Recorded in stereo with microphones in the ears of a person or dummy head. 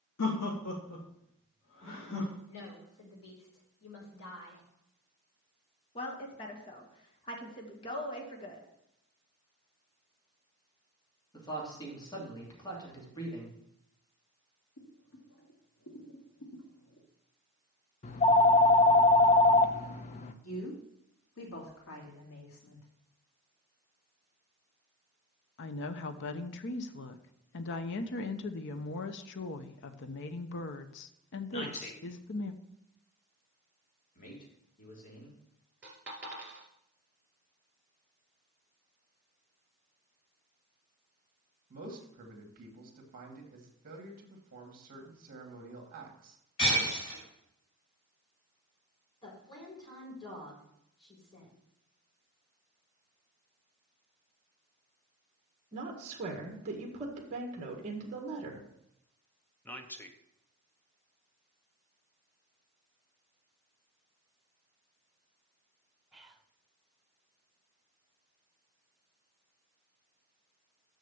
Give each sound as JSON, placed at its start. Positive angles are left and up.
{"t": 0.2, "sound": "laughter", "side_deg": 75, "distance_m": 1.4}
{"t": 2.5, "sound": "a woman speaking", "side_deg": 70, "distance_m": 4.0}
{"t": 6.0, "sound": "a woman speaking", "side_deg": 30, "distance_m": 2.0}
{"t": 11.3, "sound": "a man speaking", "side_deg": 20, "distance_m": 3.0}
{"t": 14.8, "sound": "boiling", "side_deg": 75, "distance_m": 2.0}
{"t": 18.0, "sound": "a phone ringing", "side_deg": 40, "distance_m": 0.7}
{"t": 20.4, "sound": "a woman speaking", "side_deg": 80, "distance_m": 2.5}
{"t": 25.6, "sound": "a woman speaking", "side_deg": 60, "distance_m": 0.9}
{"t": 31.5, "sound": "a man speaking", "side_deg": 35, "distance_m": 3.0}
{"t": 34.1, "sound": "a man speaking", "side_deg": 45, "distance_m": 4.0}
{"t": 35.8, "sound": "a dropped coin", "side_deg": -10, "distance_m": 2.5}
{"t": 41.7, "sound": "a man speaking", "side_deg": -45, "distance_m": 2.5}
{"t": 46.6, "sound": "breaking glass", "side_deg": 75, "distance_m": 4.5}
{"t": 49.2, "sound": "a woman speaking", "side_deg": 25, "distance_m": 5.0}
{"t": 55.7, "sound": "a woman speaking", "side_deg": -35, "distance_m": 1.7}
{"t": 59.6, "sound": "a man speaking", "side_deg": 5, "distance_m": 1.0}
{"t": 66.1, "sound": "whispering", "side_deg": 0, "distance_m": 0.6}